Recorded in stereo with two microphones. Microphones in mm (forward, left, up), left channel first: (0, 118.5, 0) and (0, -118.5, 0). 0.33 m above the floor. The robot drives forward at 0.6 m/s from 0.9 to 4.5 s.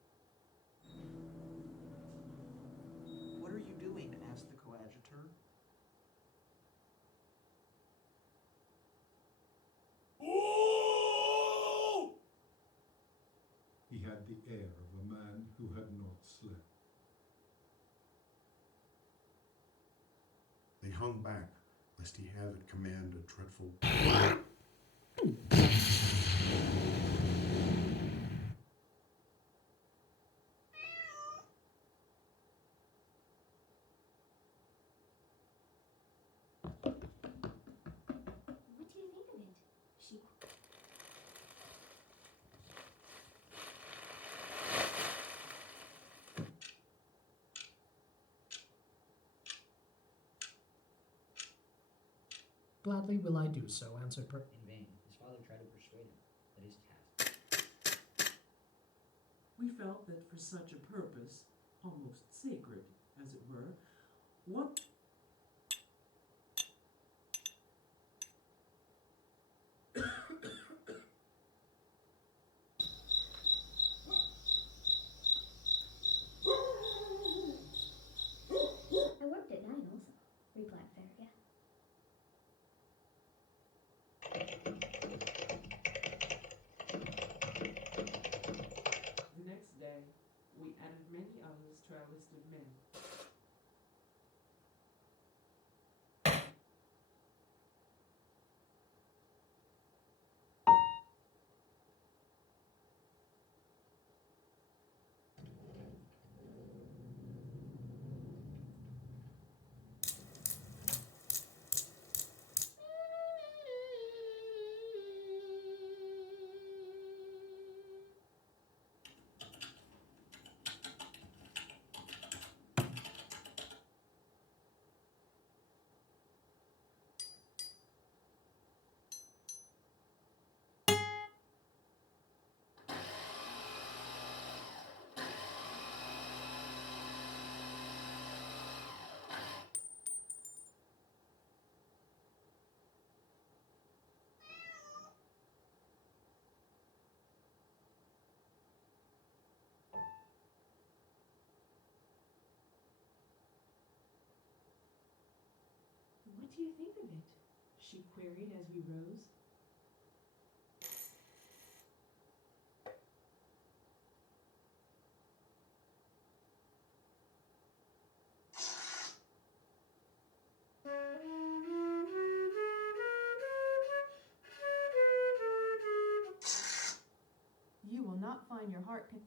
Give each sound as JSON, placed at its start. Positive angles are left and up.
{"t": 3.4, "sound": "a woman speaking", "side_deg": 0, "distance_m": 2.5}
{"t": 10.2, "sound": "a scream", "side_deg": 25, "distance_m": 1.2}
{"t": 13.9, "sound": "a man speaking", "side_deg": 60, "distance_m": 3.5}
{"t": 20.8, "sound": "a man speaking", "side_deg": 65, "distance_m": 1.9}
{"t": 23.8, "sound": "an explosion", "side_deg": 40, "distance_m": 0.6}
{"t": 30.7, "sound": "a cat meowing", "side_deg": 75, "distance_m": 4.5}
{"t": 36.6, "sound": "running footsteps", "side_deg": 10, "distance_m": 0.7}
{"t": 38.7, "sound": "a woman speaking", "side_deg": 35, "distance_m": 2.0}
{"t": 40.4, "sound": "crumpling", "side_deg": -5, "distance_m": 0.5}
{"t": 46.6, "sound": "ticking", "side_deg": 75, "distance_m": 1.2}
{"t": 52.8, "sound": "a man speaking", "side_deg": 20, "distance_m": 1.5}
{"t": 54.5, "sound": "a man speaking", "side_deg": -5, "distance_m": 6.0}
{"t": 57.2, "sound": "a gunshot", "side_deg": 45, "distance_m": 0.5}
{"t": 59.6, "sound": "a woman speaking", "side_deg": -20, "distance_m": 4.5}
{"t": 64.8, "sound": "cutlery clinking", "side_deg": -25, "distance_m": 0.5}
{"t": 69.9, "sound": "a cough", "side_deg": -20, "distance_m": 6.0}
{"t": 72.8, "sound": "a dog barking", "side_deg": 75, "distance_m": 3.5}
{"t": 79.2, "sound": "a woman speaking", "side_deg": 45, "distance_m": 1.6}
{"t": 84.2, "sound": "typing on a keyboard", "side_deg": 30, "distance_m": 0.6}
{"t": 89.3, "sound": "a woman speaking", "side_deg": -20, "distance_m": 4.0}
{"t": 92.9, "sound": "a gunshot", "side_deg": -5, "distance_m": 5.5}
{"t": 96.2, "sound": "hammering", "side_deg": -25, "distance_m": 0.5}
{"t": 100.7, "sound": "a piano", "side_deg": 5, "distance_m": 0.6}
{"t": 105.4, "sound": "a sliding door", "side_deg": -10, "distance_m": 6.5}
{"t": 110.0, "sound": "dripping", "side_deg": 10, "distance_m": 1.2}
{"t": 112.8, "sound": "singing", "side_deg": -30, "distance_m": 6.0}
{"t": 119.0, "sound": "typing on a keyboard", "side_deg": 85, "distance_m": 2.0}
{"t": 122.8, "sound": "a thud", "side_deg": -5, "distance_m": 0.9}
{"t": 127.2, "sound": "tapping", "side_deg": 15, "distance_m": 0.9}
{"t": 130.9, "sound": "a guitar", "side_deg": 0, "distance_m": 0.7}
{"t": 132.8, "sound": "a blender", "side_deg": -5, "distance_m": 5.5}
{"t": 139.7, "sound": "a clink", "side_deg": 50, "distance_m": 0.6}
{"t": 144.4, "sound": "a cat meowing", "side_deg": -35, "distance_m": 3.0}
{"t": 149.9, "sound": "a piano", "side_deg": 0, "distance_m": 5.0}
{"t": 156.2, "sound": "a woman speaking", "side_deg": -20, "distance_m": 5.0}
{"t": 160.8, "sound": "a dropped coin", "side_deg": -40, "distance_m": 3.0}
{"t": 162.9, "sound": "tapping", "side_deg": 20, "distance_m": 0.6}
{"t": 168.5, "sound": "tearing paper", "side_deg": 10, "distance_m": 2.5}
{"t": 170.8, "sound": "a flute", "side_deg": 40, "distance_m": 1.6}
{"t": 176.4, "sound": "tearing paper", "side_deg": 45, "distance_m": 1.1}
{"t": 177.8, "sound": "a woman speaking", "side_deg": -15, "distance_m": 2.5}